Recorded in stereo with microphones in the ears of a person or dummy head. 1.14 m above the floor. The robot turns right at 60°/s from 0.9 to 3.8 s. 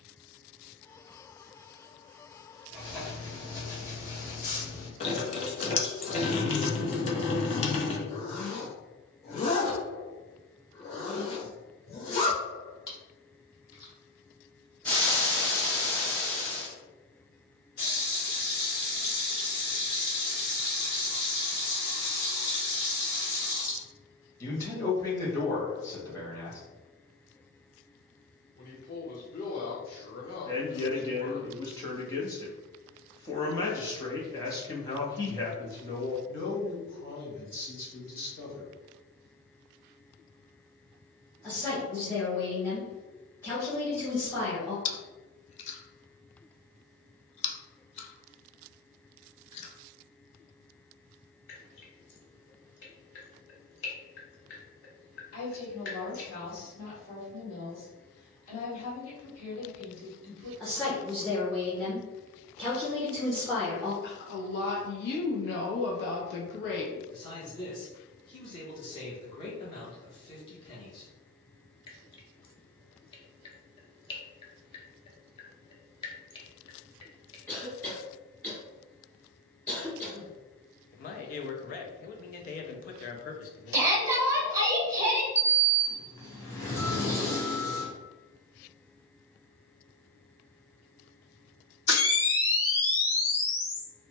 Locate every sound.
2.7 s writing: 15° right, 1.9 m; by 4.9 s 55° left, 1.9 m
5.0 s dripping: 35° left (ahead or behind), 0.7 m
8.1 s a zipper: 40° left (ahead or behind), 0.9 m
12.9 s chewing: 25° left (ahead or behind), 1.5 m
14.8 s frying: 10° left (ahead or behind), 1.2 m
17.8 s a running tap: 65° left (ahead or behind), 1.9 m
24.4 s a man speaking: 20° left (ahead or behind), 1.3 m
28.6 s a man speaking: 45° left (ahead or behind), 0.9 m
30.4 s a man speaking: 25° left (ahead or behind), 0.6 m
36.3 s a man speaking: 70° left (ahead or behind), 1.3 m
41.4 s a woman speaking: 15° left (ahead or behind), 1.3 m
44.9 s chewing: 40° left (ahead or behind), 0.5 m
51.5 s dripping: 65° left (ahead or behind), 1.1 m
55.3 s a woman speaking: 40° left (ahead or behind), 1.8 m
60.6 s a woman speaking: 5° left (ahead or behind), 0.7 m
64.0 s a woman speaking: 65° left (ahead or behind), 0.6 m
67.1 s a man speaking: 30° left (ahead or behind), 1.0 m
71.9 s dripping: 35° left (ahead or behind), 0.8 m
77.5 s a cough: 15° left (ahead or behind), 1.7 m
80.9 s a man speaking: 50° left (ahead or behind), 0.5 m
83.7 s a shout: 15° right (ahead or behind), 0.9 m
85.3 s a sliding door: 15° left (ahead or behind), 0.7 m
91.9 s a camera shutter: 45° left (ahead or behind), 2.0 m